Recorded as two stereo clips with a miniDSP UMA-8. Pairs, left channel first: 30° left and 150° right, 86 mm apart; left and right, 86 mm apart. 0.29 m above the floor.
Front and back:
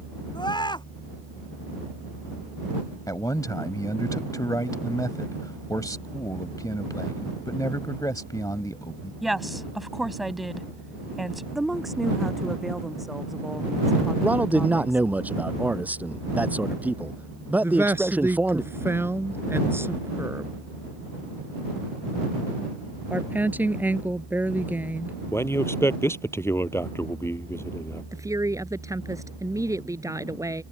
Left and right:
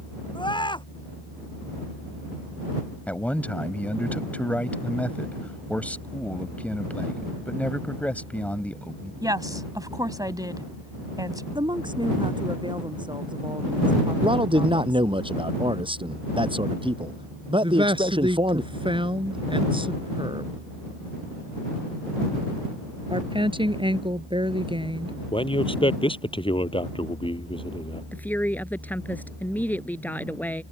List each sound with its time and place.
0.3 s a scream: 65° left
3.1 s a man speaking: 25° left
9.2 s a woman speaking: 60° right
11.5 s a woman speaking: 60° right
14.2 s a man speaking: 80° right
17.6 s a man speaking: 90° right
23.1 s a woman speaking: 80° right
25.3 s a man speaking: 90° left
28.1 s a woman speaking: 160° left